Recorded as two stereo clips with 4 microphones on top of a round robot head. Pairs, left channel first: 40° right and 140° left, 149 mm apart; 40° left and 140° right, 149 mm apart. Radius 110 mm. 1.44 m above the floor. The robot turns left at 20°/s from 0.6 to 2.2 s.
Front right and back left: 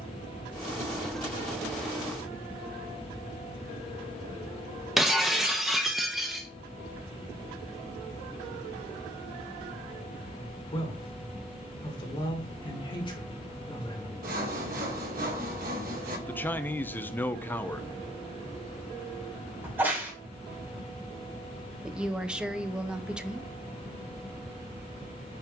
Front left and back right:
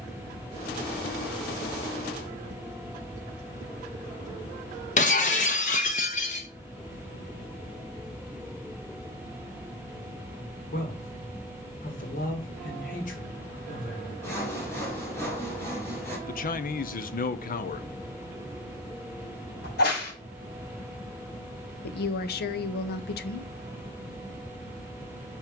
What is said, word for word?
Well, of the love and hatred of animals. The Chinese is no coward. But you are sure you will not betray me?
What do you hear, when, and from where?
5.0 s breaking glass: 50° left, 0.7 m
10.7 s a man speaking: 15° left, 3 m
14.2 s sawing: 120° left, 1.8 m
16.3 s a man speaking: 35° left, 0.8 m
19.6 s a crack: 60° left, 2.5 m
21.8 s a woman speaking: 55° left, 0.7 m